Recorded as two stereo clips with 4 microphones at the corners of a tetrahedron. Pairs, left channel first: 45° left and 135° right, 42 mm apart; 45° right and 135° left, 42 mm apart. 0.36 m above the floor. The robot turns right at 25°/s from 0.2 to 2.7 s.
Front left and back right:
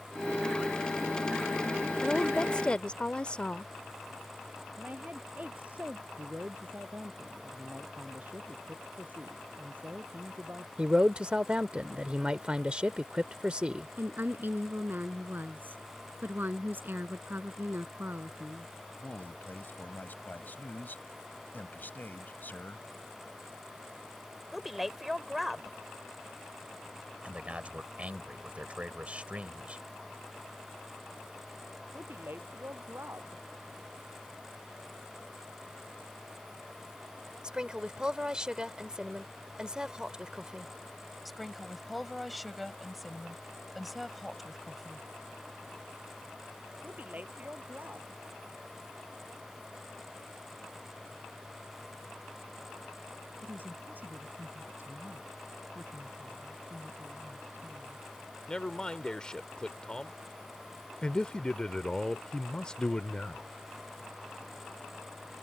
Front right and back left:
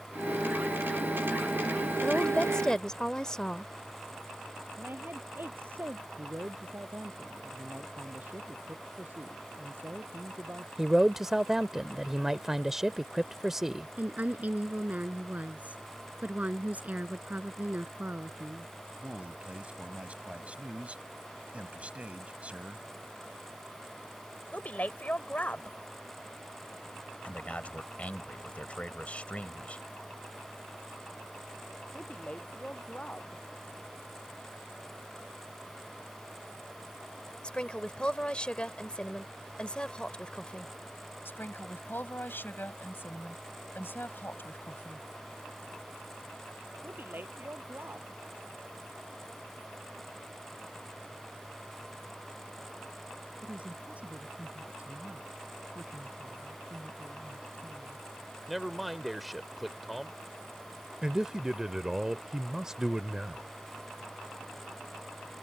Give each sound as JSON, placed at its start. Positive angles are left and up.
{"t": 2.0, "sound": "a woman speaking", "azimuth_deg": -5}
{"t": 4.8, "sound": "a woman speaking", "azimuth_deg": 170}
{"t": 6.2, "sound": "a man speaking", "azimuth_deg": 175}
{"t": 10.8, "sound": "a man speaking", "azimuth_deg": -160}
{"t": 14.0, "sound": "a woman speaking", "azimuth_deg": -175}
{"t": 19.0, "sound": "a man speaking", "azimuth_deg": 80}
{"t": 24.5, "sound": "a woman speaking", "azimuth_deg": -50}
{"t": 27.2, "sound": "a man speaking", "azimuth_deg": -90}
{"t": 31.9, "sound": "a woman speaking", "azimuth_deg": -105}
{"t": 37.4, "sound": "a woman speaking", "azimuth_deg": -85}
{"t": 41.2, "sound": "a woman speaking", "azimuth_deg": -45}
{"t": 46.8, "sound": "a woman speaking", "azimuth_deg": 170}
{"t": 53.4, "sound": "a woman speaking", "azimuth_deg": -175}
{"t": 58.5, "sound": "a man speaking", "azimuth_deg": 50}
{"t": 61.0, "sound": "a man speaking", "azimuth_deg": 85}